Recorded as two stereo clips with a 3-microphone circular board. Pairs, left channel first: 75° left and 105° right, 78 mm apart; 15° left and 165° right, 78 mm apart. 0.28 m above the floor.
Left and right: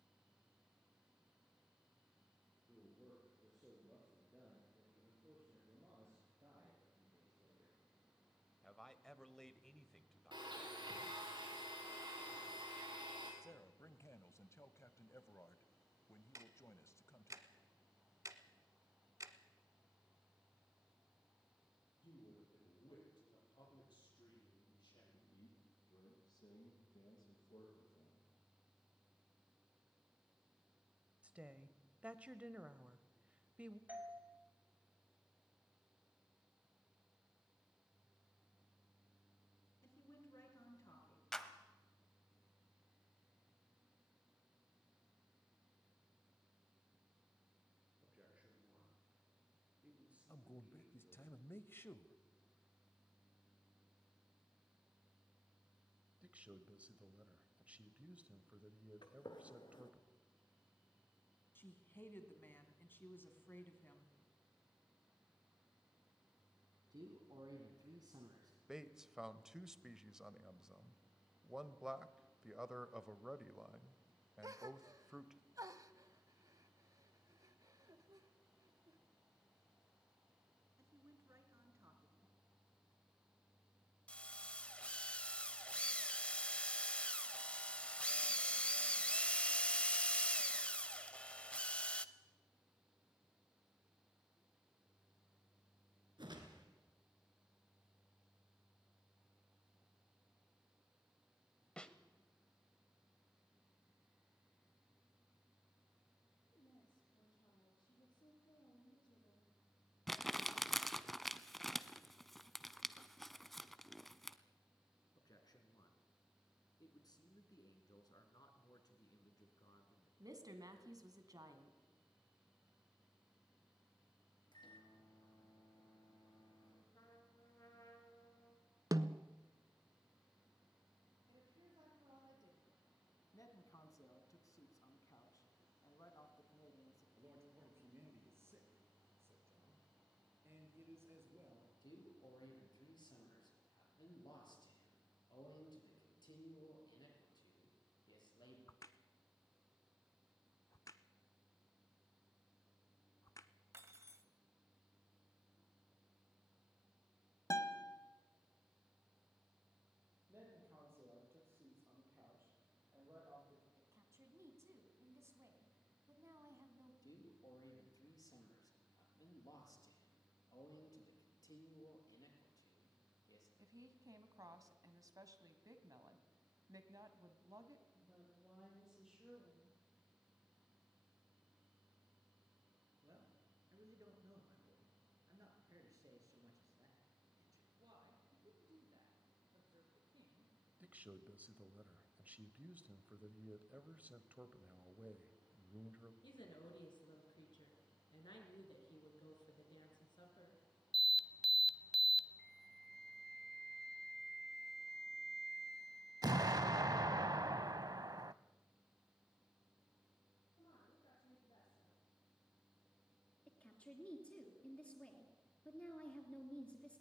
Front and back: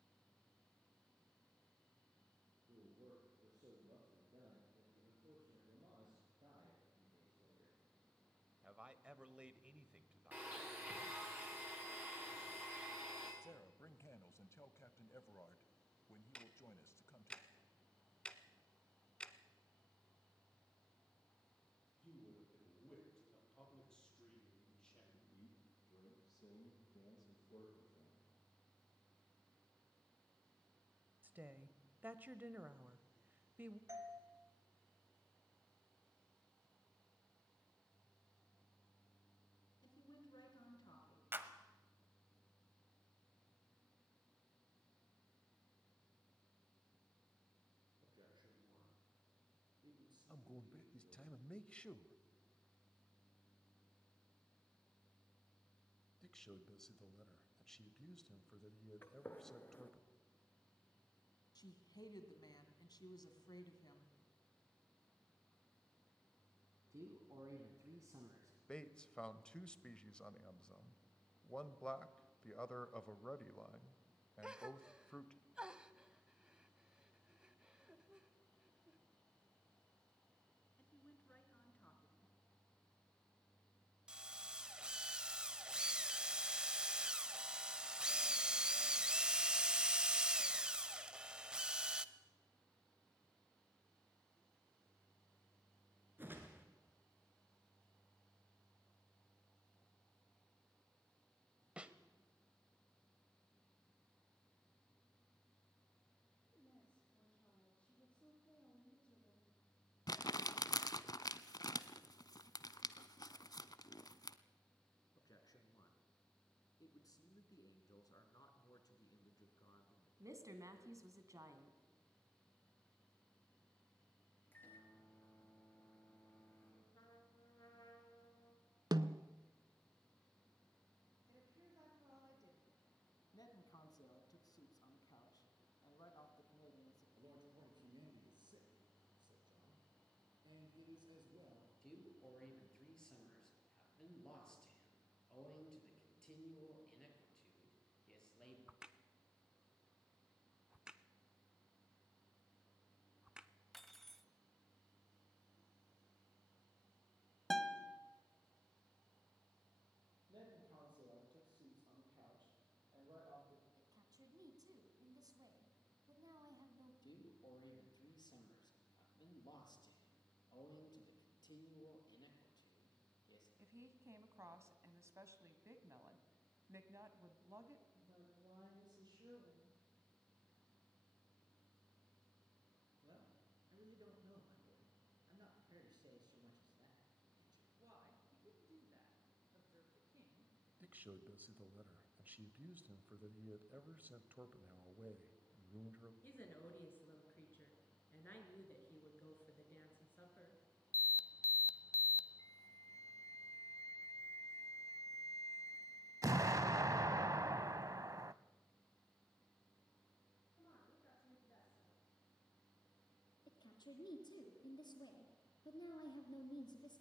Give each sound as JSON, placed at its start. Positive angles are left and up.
{"t": 2.7, "sound": "a man speaking", "azimuth_deg": 155, "distance_m": 6.0}
{"t": 8.6, "sound": "a man speaking", "azimuth_deg": 145, "distance_m": 1.1}
{"t": 10.3, "sound": "a blender", "azimuth_deg": -100, "distance_m": 6.5}
{"t": 13.4, "sound": "a man speaking", "azimuth_deg": 45, "distance_m": 1.1}
{"t": 16.4, "sound": "ticking", "azimuth_deg": -60, "distance_m": 1.1}
{"t": 22.0, "sound": "a man speaking", "azimuth_deg": 95, "distance_m": 8.5}
{"t": 25.1, "sound": "a man speaking", "azimuth_deg": 60, "distance_m": 8.5}
{"t": 31.2, "sound": "a woman speaking", "azimuth_deg": -150, "distance_m": 0.9}
{"t": 33.9, "sound": "a doorbell", "azimuth_deg": -160, "distance_m": 2.0}
{"t": 39.8, "sound": "a woman speaking", "azimuth_deg": 35, "distance_m": 4.5}
{"t": 41.3, "sound": "a clap", "azimuth_deg": 155, "distance_m": 1.3}
{"t": 48.0, "sound": "a man speaking", "azimuth_deg": 180, "distance_m": 6.5}
{"t": 50.3, "sound": "a man speaking", "azimuth_deg": 80, "distance_m": 1.0}
{"t": 56.2, "sound": "a man speaking", "azimuth_deg": -60, "distance_m": 1.3}
{"t": 59.0, "sound": "a gunshot", "azimuth_deg": 80, "distance_m": 1.4}
{"t": 61.5, "sound": "a woman speaking", "azimuth_deg": 15, "distance_m": 2.0}
{"t": 66.9, "sound": "a man speaking", "azimuth_deg": -125, "distance_m": 2.0}
{"t": 68.7, "sound": "a man speaking", "azimuth_deg": -35, "distance_m": 0.9}
{"t": 74.4, "sound": "a gasp", "azimuth_deg": -90, "distance_m": 0.9}
{"t": 80.8, "sound": "a woman speaking", "azimuth_deg": -55, "distance_m": 3.0}
{"t": 84.1, "sound": "a drill", "azimuth_deg": 130, "distance_m": 0.7}
{"t": 96.2, "sound": "a whoosh", "azimuth_deg": -105, "distance_m": 3.0}
{"t": 101.8, "sound": "a snare drum", "azimuth_deg": 140, "distance_m": 1.1}
{"t": 106.4, "sound": "a woman speaking", "azimuth_deg": 90, "distance_m": 10.0}
{"t": 110.1, "sound": "crumpling", "azimuth_deg": -10, "distance_m": 0.8}
{"t": 115.2, "sound": "a man speaking", "azimuth_deg": 50, "distance_m": 3.5}
{"t": 120.2, "sound": "a woman speaking", "azimuth_deg": -130, "distance_m": 2.5}
{"t": 124.5, "sound": "a microwave", "azimuth_deg": 80, "distance_m": 3.5}
{"t": 126.9, "sound": "a trumpet", "azimuth_deg": 45, "distance_m": 4.0}
{"t": 128.9, "sound": "a snare drum", "azimuth_deg": -140, "distance_m": 0.6}
{"t": 131.3, "sound": "a woman speaking", "azimuth_deg": -120, "distance_m": 7.0}
{"t": 133.3, "sound": "a man speaking", "azimuth_deg": 40, "distance_m": 2.5}
{"t": 137.2, "sound": "a man speaking", "azimuth_deg": -160, "distance_m": 5.0}
{"t": 141.8, "sound": "a man speaking", "azimuth_deg": 95, "distance_m": 6.5}
{"t": 148.7, "sound": "a crack", "azimuth_deg": 115, "distance_m": 0.7}
{"t": 153.7, "sound": "cutlery clinking", "azimuth_deg": -70, "distance_m": 0.9}
{"t": 157.5, "sound": "a guitar", "azimuth_deg": 100, "distance_m": 1.6}
{"t": 160.3, "sound": "a man speaking", "azimuth_deg": -165, "distance_m": 9.0}
{"t": 163.8, "sound": "a woman speaking", "azimuth_deg": -150, "distance_m": 3.0}
{"t": 167.0, "sound": "a man speaking", "azimuth_deg": 40, "distance_m": 5.5}
{"t": 173.6, "sound": "a woman speaking", "azimuth_deg": -125, "distance_m": 2.0}
{"t": 177.9, "sound": "a woman speaking", "azimuth_deg": 170, "distance_m": 9.0}
{"t": 183.0, "sound": "a man speaking", "azimuth_deg": -145, "distance_m": 5.0}
{"t": 187.7, "sound": "a woman speaking", "azimuth_deg": -120, "distance_m": 5.5}
{"t": 190.8, "sound": "a man speaking", "azimuth_deg": -140, "distance_m": 1.2}
{"t": 196.2, "sound": "a woman speaking", "azimuth_deg": 80, "distance_m": 4.5}
{"t": 200.9, "sound": "an alarm", "azimuth_deg": -15, "distance_m": 1.1}
{"t": 202.4, "sound": "a flute", "azimuth_deg": -10, "distance_m": 0.9}
{"t": 206.2, "sound": "an explosion", "azimuth_deg": -130, "distance_m": 0.5}
{"t": 210.6, "sound": "a woman speaking", "azimuth_deg": 80, "distance_m": 5.5}
{"t": 213.5, "sound": "a woman speaking", "azimuth_deg": 5, "distance_m": 3.5}